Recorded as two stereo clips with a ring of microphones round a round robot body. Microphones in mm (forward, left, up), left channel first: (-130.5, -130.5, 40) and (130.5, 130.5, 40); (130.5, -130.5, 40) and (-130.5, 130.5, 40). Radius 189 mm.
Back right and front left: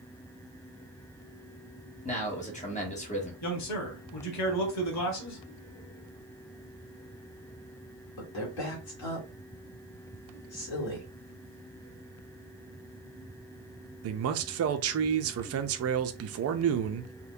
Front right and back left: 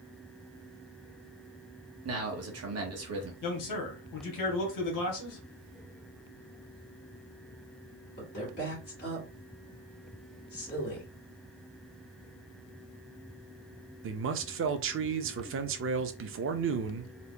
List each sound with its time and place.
2.0 s a man speaking: 160° left, 1.2 m
3.4 s a man speaking: 85° right, 1.4 m
8.2 s a woman speaking: 110° right, 2 m
14.0 s a man speaking: 85° left, 0.5 m